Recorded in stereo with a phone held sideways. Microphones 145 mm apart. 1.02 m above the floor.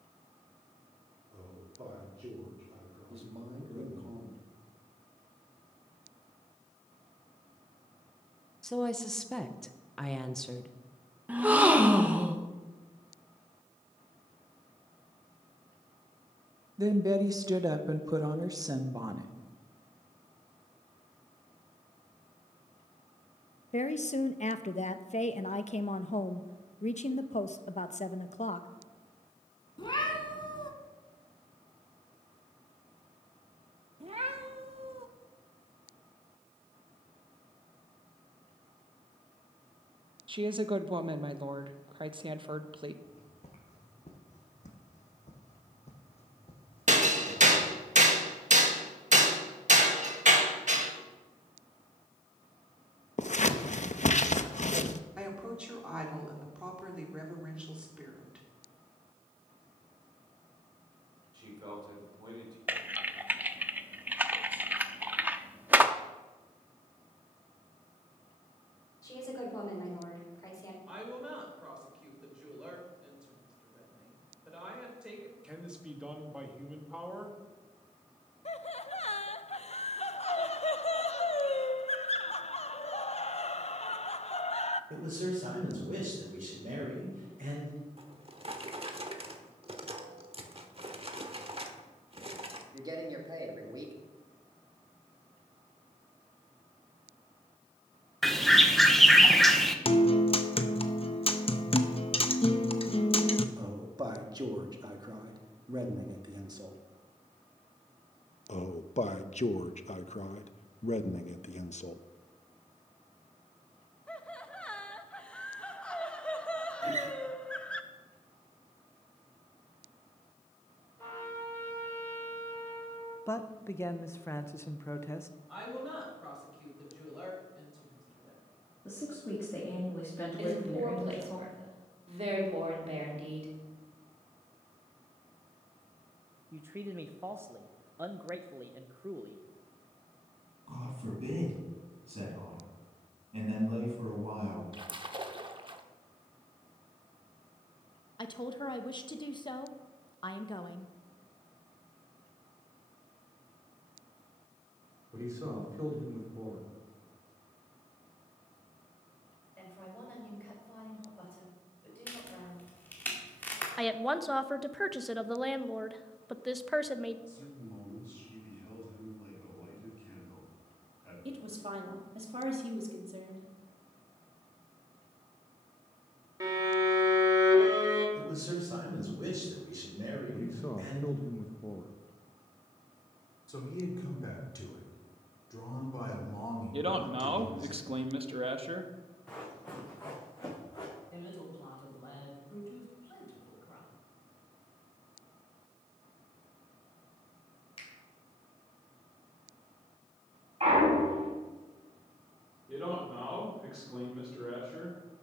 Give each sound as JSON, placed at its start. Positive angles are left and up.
{"t": 1.3, "sound": "a man speaking", "side_deg": -35, "distance_m": 3.0}
{"t": 3.1, "sound": "a man speaking", "side_deg": -50, "distance_m": 2.0}
{"t": 8.6, "sound": "a woman speaking", "side_deg": 5, "distance_m": 0.8}
{"t": 11.3, "sound": "a gasp", "side_deg": -10, "distance_m": 0.9}
{"t": 16.8, "sound": "a woman speaking", "side_deg": -25, "distance_m": 0.8}
{"t": 23.7, "sound": "a woman speaking", "side_deg": 60, "distance_m": 0.6}
{"t": 29.8, "sound": "a cat meowing", "side_deg": 35, "distance_m": 1.5}
{"t": 34.0, "sound": "a cat meowing", "side_deg": -45, "distance_m": 0.8}
{"t": 40.3, "sound": "a woman speaking", "side_deg": -40, "distance_m": 0.7}
{"t": 43.0, "sound": "footsteps", "side_deg": 50, "distance_m": 2.5}
{"t": 46.9, "sound": "hammering", "side_deg": -65, "distance_m": 1.3}
{"t": 53.2, "sound": "scissors", "side_deg": 60, "distance_m": 0.6}
{"t": 55.2, "sound": "a woman speaking", "side_deg": -10, "distance_m": 3.0}
{"t": 61.3, "sound": "a man speaking", "side_deg": -35, "distance_m": 4.0}
{"t": 62.7, "sound": "typing on a keyboard", "side_deg": -15, "distance_m": 0.6}
{"t": 69.0, "sound": "a woman speaking", "side_deg": 25, "distance_m": 4.0}
{"t": 70.9, "sound": "a woman speaking", "side_deg": -5, "distance_m": 3.5}
{"t": 75.4, "sound": "a man speaking", "side_deg": -5, "distance_m": 1.9}
{"t": 78.5, "sound": "laughter", "side_deg": 50, "distance_m": 0.5}
{"t": 84.9, "sound": "a man speaking", "side_deg": -70, "distance_m": 3.0}
{"t": 88.0, "sound": "a drawer", "side_deg": -45, "distance_m": 1.0}
{"t": 92.7, "sound": "a man speaking", "side_deg": -30, "distance_m": 2.0}
{"t": 98.2, "sound": "a bird", "side_deg": 0, "distance_m": 0.9}
{"t": 99.8, "sound": "a guitar", "side_deg": 45, "distance_m": 0.6}
{"t": 103.6, "sound": "a man speaking", "side_deg": -30, "distance_m": 1.6}
{"t": 108.5, "sound": "a man speaking", "side_deg": 55, "distance_m": 0.7}
{"t": 114.1, "sound": "laughter", "side_deg": 10, "distance_m": 0.9}
{"t": 116.8, "sound": "a guitar", "side_deg": -55, "distance_m": 0.8}
{"t": 121.0, "sound": "a trumpet", "side_deg": 15, "distance_m": 6.0}
{"t": 123.3, "sound": "a man speaking", "side_deg": 20, "distance_m": 0.7}
{"t": 125.5, "sound": "a woman speaking", "side_deg": 0, "distance_m": 5.0}
{"t": 128.8, "sound": "a woman speaking", "side_deg": 20, "distance_m": 2.0}
{"t": 130.4, "sound": "a woman speaking", "side_deg": -50, "distance_m": 3.0}
{"t": 136.5, "sound": "a man speaking", "side_deg": -15, "distance_m": 0.7}
{"t": 140.7, "sound": "a man speaking", "side_deg": -50, "distance_m": 6.5}
{"t": 144.7, "sound": "a splash", "side_deg": -35, "distance_m": 0.7}
{"t": 148.2, "sound": "a woman speaking", "side_deg": 35, "distance_m": 0.7}
{"t": 155.1, "sound": "a man speaking", "side_deg": -25, "distance_m": 3.5}
{"t": 159.6, "sound": "a woman speaking", "side_deg": 10, "distance_m": 6.5}
{"t": 162.1, "sound": "a crack", "side_deg": 15, "distance_m": 2.0}
{"t": 163.8, "sound": "a woman speaking", "side_deg": 0, "distance_m": 0.7}
{"t": 167.3, "sound": "a man speaking", "side_deg": 15, "distance_m": 6.0}
{"t": 171.2, "sound": "a woman speaking", "side_deg": -45, "distance_m": 2.0}
{"t": 176.4, "sound": "a violin", "side_deg": -25, "distance_m": 2.0}
{"t": 178.2, "sound": "a man speaking", "side_deg": -25, "distance_m": 5.5}
{"t": 180.3, "sound": "a man speaking", "side_deg": 20, "distance_m": 0.8}
{"t": 183.5, "sound": "a man speaking", "side_deg": 30, "distance_m": 3.0}
{"t": 186.7, "sound": "a man speaking", "side_deg": -45, "distance_m": 1.0}
{"t": 189.3, "sound": "running footsteps", "side_deg": 5, "distance_m": 5.0}
{"t": 191.1, "sound": "a man speaking", "side_deg": 25, "distance_m": 4.5}
{"t": 197.8, "sound": "a finger snap", "side_deg": 50, "distance_m": 3.5}
{"t": 200.6, "sound": "a clunk", "side_deg": -50, "distance_m": 6.0}
{"t": 202.7, "sound": "a man speaking", "side_deg": -5, "distance_m": 3.0}